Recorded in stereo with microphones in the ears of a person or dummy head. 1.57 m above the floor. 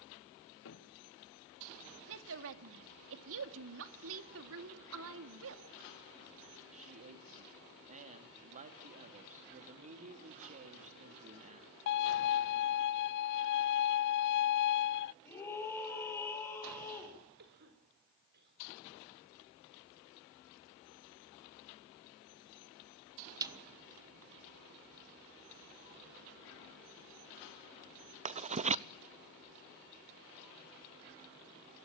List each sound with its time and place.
0.7 s a cupboard door: 75° left (ahead or behind), 1.9 m
2.1 s a woman speaking: 70° right (ahead or behind), 2.5 m
6.7 s a man speaking: 40° right (ahead or behind), 2.5 m
11.9 s a violin: 55° left (ahead or behind), 0.6 m
15.2 s a scream: 10° left (ahead or behind), 6.5 m
17.4 s a cough: 60° right (ahead or behind), 4 m
23.4 s a snare drum: 15° right (ahead or behind), 1.3 m
28.2 s writing: 40° right (ahead or behind), 0.7 m